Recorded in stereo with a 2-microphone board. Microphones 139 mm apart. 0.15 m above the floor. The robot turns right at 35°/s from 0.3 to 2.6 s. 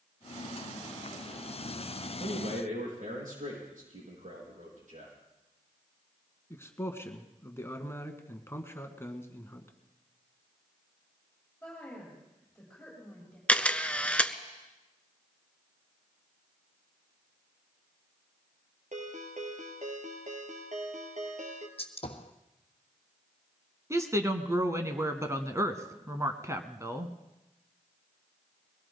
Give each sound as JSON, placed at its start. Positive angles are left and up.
{"t": 2.2, "sound": "a man speaking", "side_deg": -60, "distance_m": 5.5}
{"t": 6.5, "sound": "a man speaking", "side_deg": 20, "distance_m": 1.4}
{"t": 11.6, "sound": "a woman speaking", "side_deg": 5, "distance_m": 9.0}
{"t": 13.5, "sound": "a camera shutter", "side_deg": 10, "distance_m": 0.6}
{"t": 18.9, "sound": "a ringtone", "side_deg": -65, "distance_m": 1.8}
{"t": 21.8, "sound": "a gunshot", "side_deg": 45, "distance_m": 1.3}
{"t": 23.9, "sound": "a woman speaking", "side_deg": -20, "distance_m": 1.0}